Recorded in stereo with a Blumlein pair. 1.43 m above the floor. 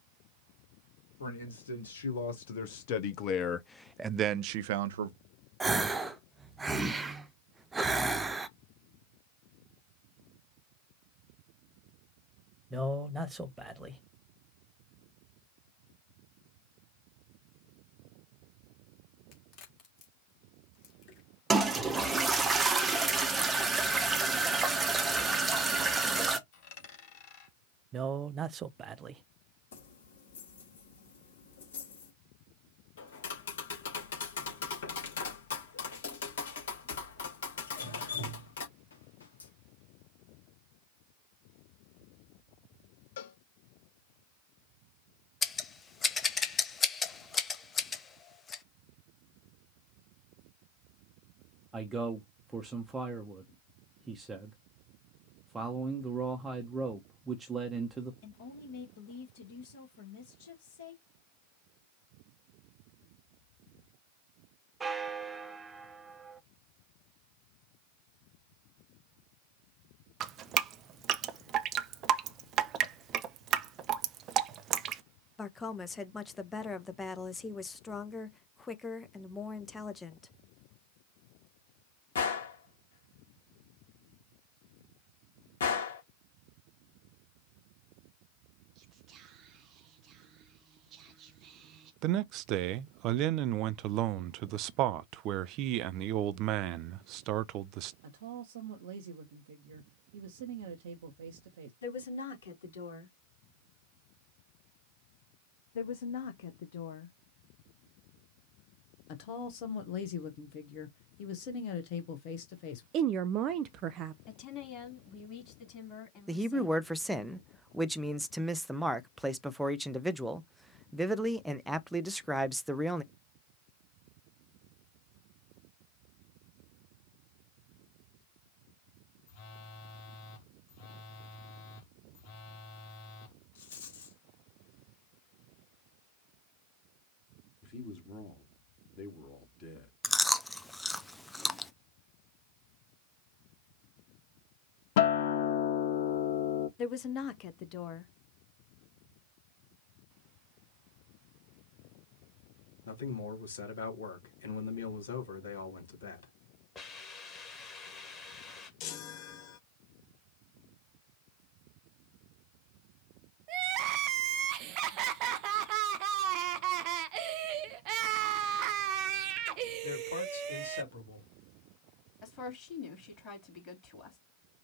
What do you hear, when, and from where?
1.2 s a man speaking: 70° left, 1.9 m; by 5.1 s 65° right, 0.9 m
5.6 s a gasp: 10° right, 0.6 m
12.7 s a man speaking: 5° right, 1.6 m
19.3 s a crack: 35° left, 2.5 m
21.5 s a toilet flushing: 10° right, 1.2 m
26.5 s a dropped coin: 45° left, 3.5 m
27.9 s a man speaking: 25° right, 0.6 m
29.7 s keys jangling: 60° left, 3 m
33.0 s tapping: 60° left, 3 m
37.7 s dripping: 70° left, 2.0 m
43.2 s a cowbell: 55° left, 0.6 m
45.4 s scissors: 20° left, 0.8 m
51.7 s a man speaking: 10° right, 1.1 m
58.2 s a woman speaking: 55° left, 2.5 m
64.8 s a bell: 15° right, 0.6 m
70.2 s dripping: 30° right, 0.7 m
75.4 s a woman speaking: 15° left, 1.0 m
82.2 s a gunshot: 65° left, 3 m
88.8 s whispering: 30° right, 0.6 m
92.0 s a man speaking: 40° right, 0.6 m
98.0 s a woman speaking: 60° right, 1.1 m
101.8 s a woman speaking: 65° left, 3 m
105.8 s a woman speaking: 55° left, 0.9 m
109.1 s a woman speaking: 45° left, 1.0 m
112.9 s a woman speaking: 35° right, 0.5 m
114.3 s a woman speaking: 35° left, 3.5 m
116.3 s a man speaking: straight ahead, 0.7 m
129.3 s a phone buzzing: 45° left, 1.6 m
133.6 s a rattle: 60° left, 1.3 m
137.6 s a man speaking: 35° left, 2.5 m
140.0 s chewing: 5° left, 0.5 m
145.0 s a guitar: 50° left, 0.6 m
146.8 s a woman speaking: 35° left, 0.8 m
152.8 s a man speaking: 65° left, 3 m
156.8 s a hiss: 20° left, 2 m
158.8 s a chime: 40° left, 0.8 m
163.5 s crying: 40° right, 0.7 m
169.8 s a man speaking: 70° left, 2 m
172.2 s a woman speaking: 35° left, 3.5 m